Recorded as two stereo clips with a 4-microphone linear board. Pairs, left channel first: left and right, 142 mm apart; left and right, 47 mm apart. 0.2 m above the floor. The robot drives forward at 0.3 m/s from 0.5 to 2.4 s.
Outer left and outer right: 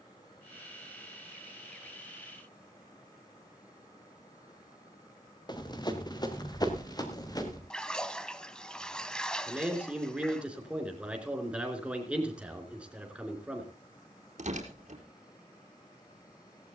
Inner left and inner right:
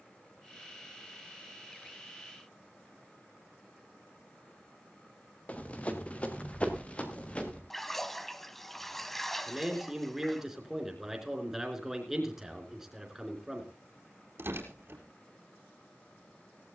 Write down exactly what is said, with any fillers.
The man seemed really disappointed when I told him that I was going into town instead of coming from it.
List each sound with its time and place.
5.5 s running footsteps: 30° left (ahead or behind), 2.5 m; by 7.6 s 25° left (ahead or behind), 4 m
7.7 s a splash: 5° left (ahead or behind), 0.7 m
9.5 s a man speaking: 10° right (ahead or behind), 3 m
14.4 s tearing paper: 60° right (ahead or behind), 4 m